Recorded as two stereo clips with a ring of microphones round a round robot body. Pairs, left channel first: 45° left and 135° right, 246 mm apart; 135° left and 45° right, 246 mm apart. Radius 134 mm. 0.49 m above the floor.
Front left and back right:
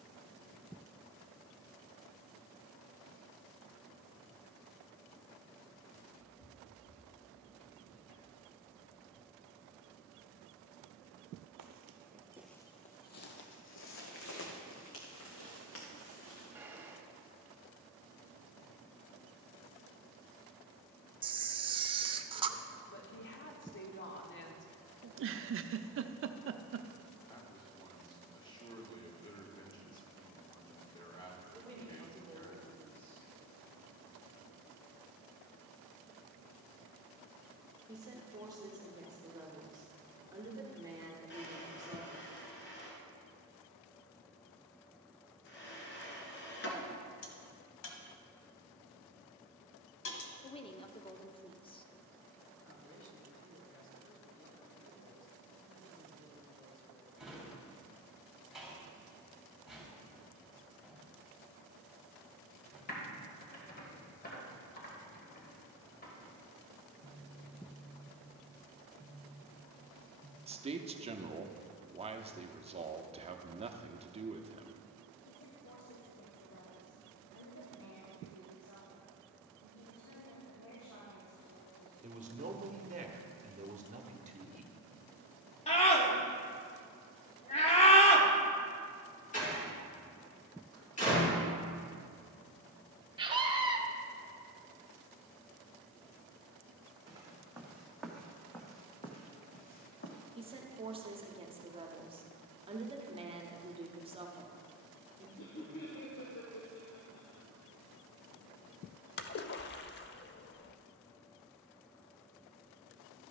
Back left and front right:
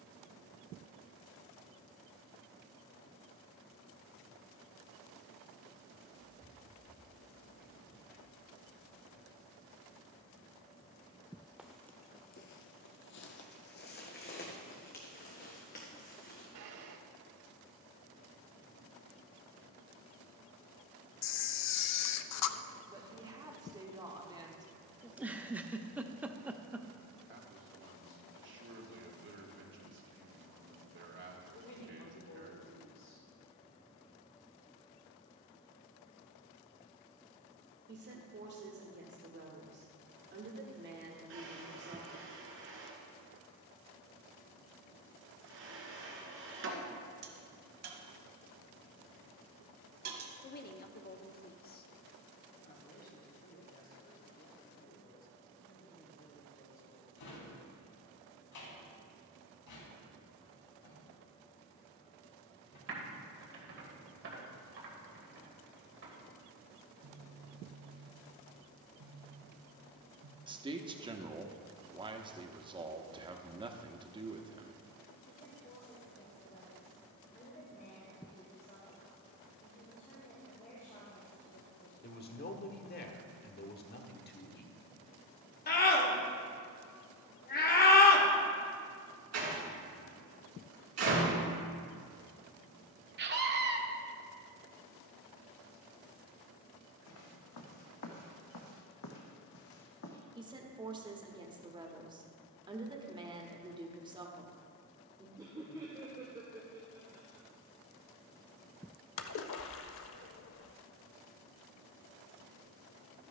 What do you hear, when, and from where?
5.9 s running footsteps: 25° left, 3.5 m; by 11.5 s 85° left, 4 m
11.6 s footsteps: 130° right, 0.8 m; by 16.4 s 75° left, 3.5 m
16.6 s a drawer: 55° right, 0.9 m
21.2 s a camera shutter: 155° left, 0.5 m
22.9 s a woman speaking: 25° left, 1.4 m
25.0 s a giggle: 130° right, 0.6 m
27.3 s a man speaking: 25° right, 1.9 m
31.5 s a woman speaking: 130° left, 4.5 m
37.9 s a woman speaking: 65° right, 1.5 m
41.3 s a drawer: 5° right, 2 m
47.2 s a crack: 5° left, 1.5 m
50.4 s a woman speaking: 105° left, 0.9 m
52.6 s a man speaking: 80° left, 3 m
57.2 s a drawer: 135° left, 3 m
62.9 s typing on a keyboard: 5° right, 2.5 m
67.0 s a phone buzzing: 75° right, 0.7 m
70.5 s a man speaking: 95° right, 0.8 m
75.2 s a woman speaking: 75° left, 2 m
82.0 s a man speaking: 170° left, 1.3 m
85.7 s a scream: 100° left, 1.8 m
89.3 s a door slam: 15° right, 4 m
93.2 s a scream: 70° right, 1.3 m
97.1 s footsteps: 150° left, 1.8 m; by 100.2 s 95° left, 1.6 m
100.3 s a woman speaking: 95° right, 1.3 m
105.4 s laughter: 30° left, 1.5 m
109.2 s a splash: 95° left, 0.5 m